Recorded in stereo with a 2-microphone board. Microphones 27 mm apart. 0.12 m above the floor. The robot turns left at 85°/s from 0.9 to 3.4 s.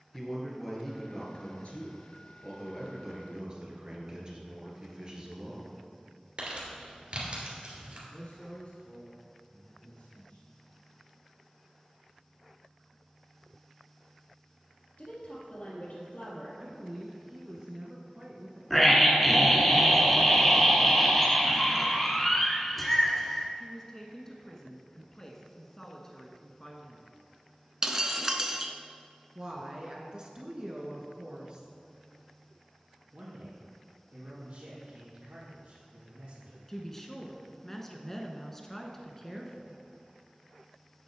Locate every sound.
0.1 s a man speaking: 170° left, 2 m; by 5.8 s 45° right, 2 m
6.4 s crumpling: 45° right (ahead or behind), 2.5 m
8.1 s a man speaking: 55° left (ahead or behind), 1.8 m
15.0 s a woman speaking: 50° left (ahead or behind), 3.5 m
16.6 s a woman speaking: 30° right (ahead or behind), 1.2 m
18.7 s a scream: 10° left (ahead or behind), 1.2 m
23.6 s a woman speaking: 20° left (ahead or behind), 1.1 m
27.8 s breaking glass: 20° right (ahead or behind), 0.6 m
29.4 s a woman speaking: 30° right (ahead or behind), 1.4 m
33.1 s a man speaking: 60° right (ahead or behind), 3 m
36.7 s a woman speaking: 10° left (ahead or behind), 1.1 m